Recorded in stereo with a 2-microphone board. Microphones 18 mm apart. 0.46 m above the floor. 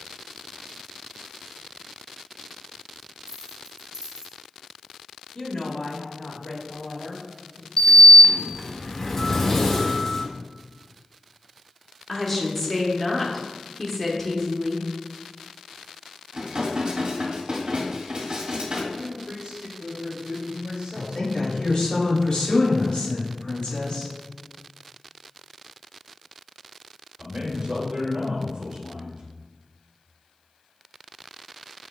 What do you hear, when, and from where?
3.3 s keys jangling: 35° right (ahead or behind), 1.2 m
5.3 s a woman speaking: 55° left (ahead or behind), 1.2 m
7.8 s a sliding door: 25° left (ahead or behind), 0.6 m
12.1 s a woman speaking: 20° left (ahead or behind), 0.7 m
16.3 s dishes clattering: 50° right (ahead or behind), 1.7 m
18.9 s a man speaking: 50° right (ahead or behind), 1.4 m
20.9 s a woman speaking: 60° left (ahead or behind), 1.6 m
27.2 s a man speaking: 50° right (ahead or behind), 1.3 m